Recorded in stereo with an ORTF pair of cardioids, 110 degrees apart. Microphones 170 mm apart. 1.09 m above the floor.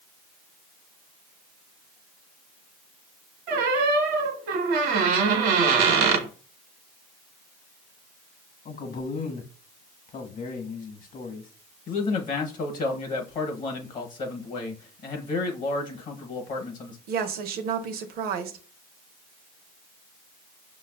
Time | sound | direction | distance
3.5 | a squeak | 70° right | 1.0 m
8.7 | a man speaking | 55° left | 1.0 m
11.9 | a man speaking | 55° left | 0.8 m
17.1 | a woman speaking | 70° right | 0.8 m